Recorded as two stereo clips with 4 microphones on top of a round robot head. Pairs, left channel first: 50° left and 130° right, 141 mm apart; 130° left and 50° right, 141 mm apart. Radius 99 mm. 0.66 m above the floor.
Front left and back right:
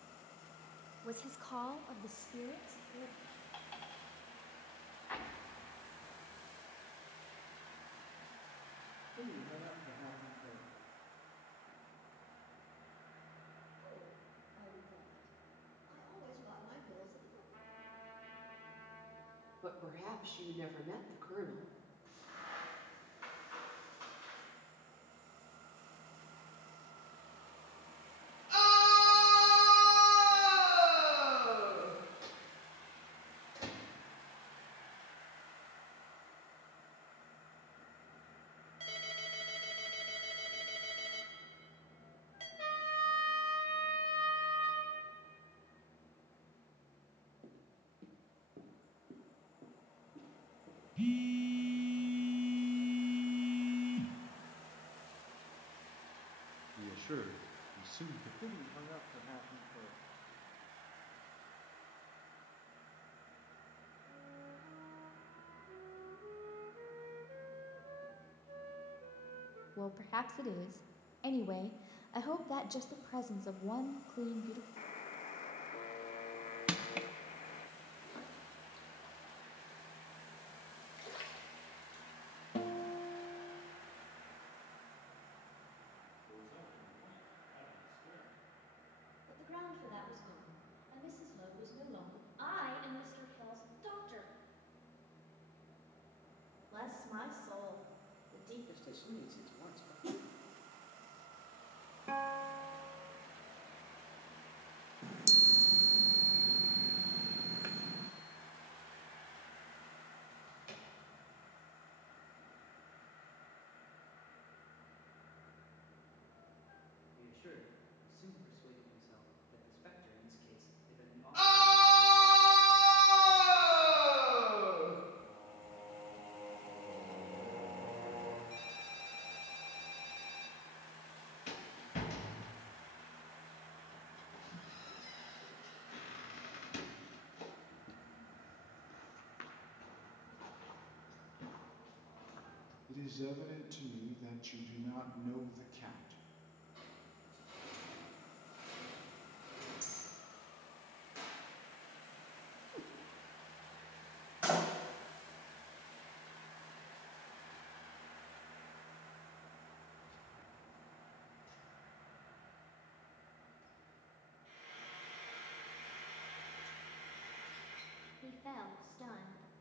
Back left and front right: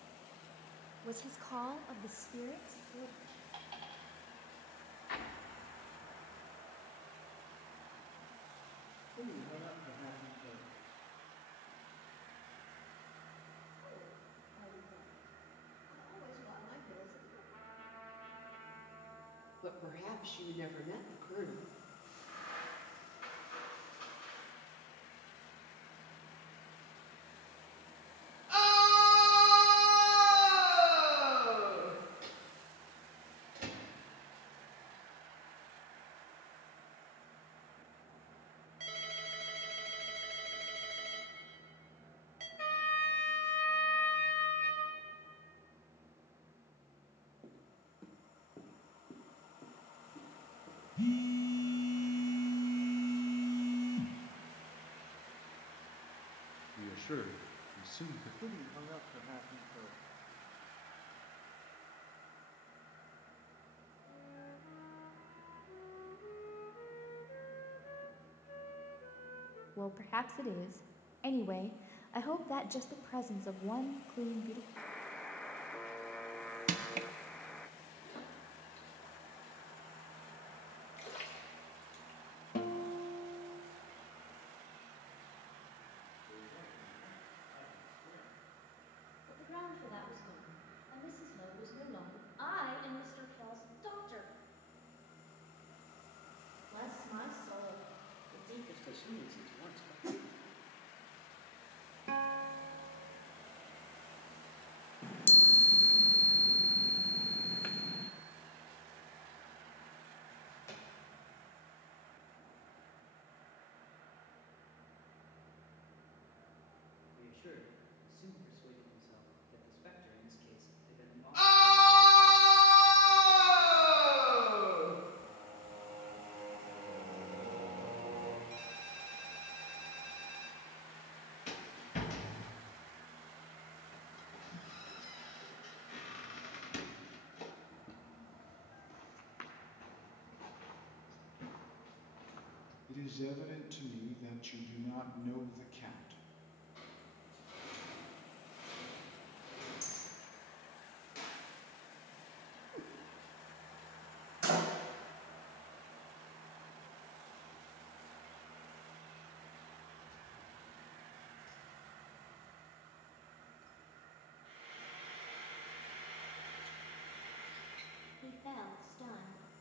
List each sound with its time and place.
1.0 s a woman speaking: 65° right, 0.6 m; by 3.2 s 90° left, 0.9 m
3.3 s a dropped coin: 25° right, 0.5 m
5.1 s an explosion: 125° left, 0.8 m
9.2 s a man speaking: 175° right, 2.5 m
13.8 s a woman speaking: straight behind, 4 m
17.5 s a trumpet: 140° right, 3 m
19.6 s a woman speaking: 155° left, 1.8 m
22.1 s a crack: 160° left, 5.5 m
28.5 s a scream: 125° right, 2.0 m
32.2 s a microwave: 65° right, 1.7 m
38.8 s a ringtone: 85° right, 1.0 m
42.6 s a trumpet: 115° left, 2.5 m
47.4 s footsteps: 100° right, 0.9 m; by 50.9 s 175° left, 3 m
51.0 s a phone buzzing: 155° left, 0.7 m
56.8 s a man speaking: straight behind, 0.7 m
58.4 s a man speaking: straight ahead, 0.8 m
64.1 s a flute: 175° left, 0.6 m
69.8 s a woman speaking: 75° left, 0.6 m
74.8 s a buzzer: 50° left, 0.5 m
76.7 s crushing: 50° right, 0.5 m
78.0 s a splash: 100° left, 1.7 m
82.5 s a guitar: 100° left, 0.8 m
86.3 s a man speaking: 100° left, 3 m
89.3 s a woman speaking: 175° right, 3 m
92.4 s a woman speaking: 165° right, 2.5 m
96.7 s a woman speaking: 80° right, 2 m
98.7 s a man speaking: 100° left, 1.6 m
100.0 s a whoosh: 110° right, 1.1 m
102.1 s a guitar: 55° right, 0.6 m
105.0 s a chime: 170° right, 0.5 m
110.3 s a drawer: 155° right, 2 m
117.2 s a man speaking: 120° left, 2.5 m
121.3 s a scream: 155° left, 3.5 m
125.2 s singing: 85° right, 2.5 m
128.5 s a ringtone: 85° right, 1.1 m
131.5 s a rattle: 90° left, 0.9 m
137.7 s footsteps: 55° left, 0.9 m; by 142.8 s 105° left, 3.5 m
142.9 s a man speaking: 165° left, 1.7 m
146.8 s a sliding door: 175° left, 4.5 m
151.2 s a gunshot: 155° left, 1.8 m
152.7 s a cat meowing: 75° right, 0.5 m
154.4 s a door slam: 50° right, 2.5 m
160.0 s keys jangling: 125° left, 1.8 m
164.4 s frying: 95° right, 1.7 m
168.2 s a woman speaking: 125° left, 1.5 m